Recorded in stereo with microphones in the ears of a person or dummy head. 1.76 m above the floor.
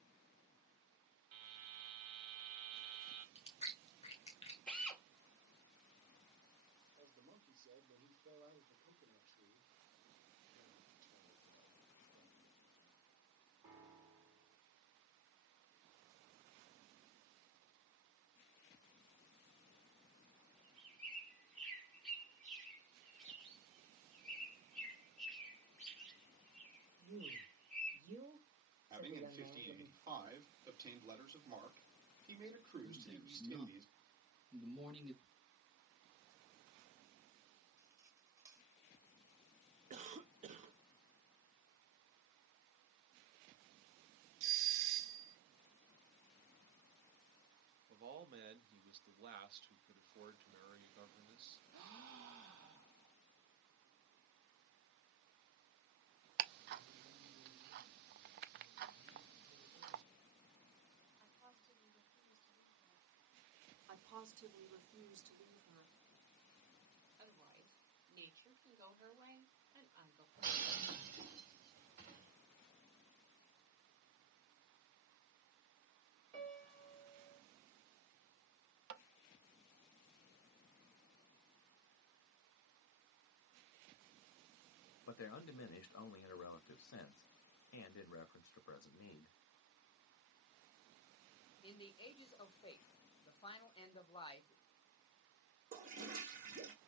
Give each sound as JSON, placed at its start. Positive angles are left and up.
{"t": 1.3, "sound": "a buzzer", "side_deg": -80, "distance_m": 1.4}
{"t": 3.4, "sound": "chewing", "side_deg": 35, "distance_m": 0.9}
{"t": 4.7, "sound": "a drill", "side_deg": 5, "distance_m": 1.3}
{"t": 7.0, "sound": "a man speaking", "side_deg": -45, "distance_m": 1.8}
{"t": 13.6, "sound": "a piano", "side_deg": -20, "distance_m": 2.5}
{"t": 20.5, "sound": "a bird", "side_deg": 0, "distance_m": 2.5}
{"t": 27.0, "sound": "a man speaking", "side_deg": -40, "distance_m": 1.6}
{"t": 28.9, "sound": "a man speaking", "side_deg": -25, "distance_m": 2.5}
{"t": 32.8, "sound": "a man speaking", "side_deg": -5, "distance_m": 3.0}
{"t": 35.2, "sound": "a squeak", "side_deg": 0, "distance_m": 4.0}
{"t": 37.8, "sound": "cutlery clinking", "side_deg": -15, "distance_m": 1.8}
{"t": 39.9, "sound": "a cough", "side_deg": -35, "distance_m": 0.8}
{"t": 44.4, "sound": "a doorbell", "side_deg": -55, "distance_m": 1.0}
{"t": 47.9, "sound": "a man speaking", "side_deg": -50, "distance_m": 1.0}
{"t": 51.7, "sound": "a gasp", "side_deg": -65, "distance_m": 1.1}
{"t": 56.4, "sound": "ticking", "side_deg": -50, "distance_m": 0.5}
{"t": 61.2, "sound": "a woman speaking", "side_deg": -5, "distance_m": 3.5}
{"t": 63.9, "sound": "a woman speaking", "side_deg": -60, "distance_m": 1.2}
{"t": 67.2, "sound": "a woman speaking", "side_deg": -20, "distance_m": 2.5}
{"t": 70.3, "sound": "breaking glass", "side_deg": -35, "distance_m": 2.5}
{"t": 76.3, "sound": "a piano", "side_deg": -30, "distance_m": 3.5}
{"t": 78.9, "sound": "tapping", "side_deg": -60, "distance_m": 1.0}
{"t": 85.1, "sound": "a man speaking", "side_deg": 70, "distance_m": 0.6}
{"t": 91.6, "sound": "a man speaking", "side_deg": 30, "distance_m": 0.9}
{"t": 95.7, "sound": "a toilet flushing", "side_deg": -40, "distance_m": 1.5}